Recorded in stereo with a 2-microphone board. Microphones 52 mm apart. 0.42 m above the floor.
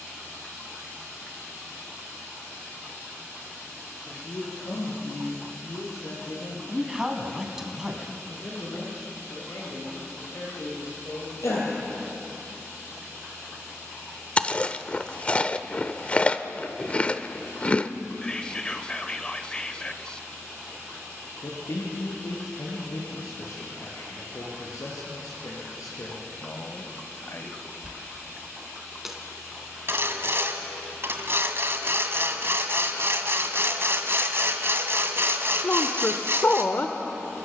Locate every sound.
4.1 s a woman speaking: 80° left, 8.5 m; by 6.6 s 60° left (ahead or behind), 8 m
6.7 s a man speaking: 10° right (ahead or behind), 3.5 m
8.3 s a man speaking: 65° left (ahead or behind), 8 m
11.4 s a gasp: 75° left (ahead or behind), 8 m
14.4 s chewing: 25° left (ahead or behind), 0.9 m
18.2 s whispering: 15° left (ahead or behind), 1.4 m
21.4 s a man speaking: 80° left, 6.5 m
26.4 s a man speaking: 50° left (ahead or behind), 2.5 m
27.8 s a dropped coin: 5° right (ahead or behind), 2 m
29.9 s sawing: 50° right (ahead or behind), 1.8 m
35.6 s a woman speaking: 35° left (ahead or behind), 1.0 m